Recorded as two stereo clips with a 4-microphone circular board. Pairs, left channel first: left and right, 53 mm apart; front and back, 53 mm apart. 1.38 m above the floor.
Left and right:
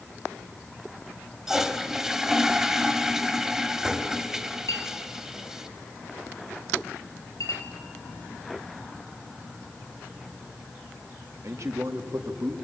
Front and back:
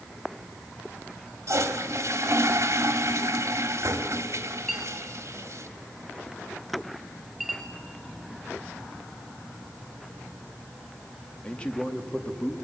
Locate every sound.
1.5 s a toilet flushing: 170° right, 1.7 m
4.7 s a clink: 80° left, 6.5 m
11.4 s a man speaking: 70° right, 2 m